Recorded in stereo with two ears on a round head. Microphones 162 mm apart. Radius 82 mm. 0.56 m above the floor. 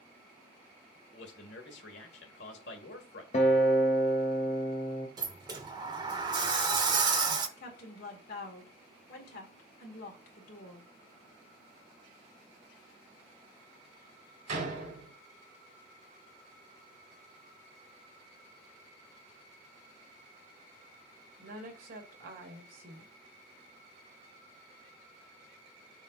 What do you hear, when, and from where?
1.1 s a man speaking: 70° left (ahead or behind), 1.7 m
3.3 s a guitar: 40° left (ahead or behind), 1.0 m
5.2 s a sliding door: 25° right (ahead or behind), 0.9 m
7.6 s a woman speaking: 55° left (ahead or behind), 2 m
14.5 s a door slam: 50° right (ahead or behind), 3 m
21.4 s a woman speaking: 55° right (ahead or behind), 2 m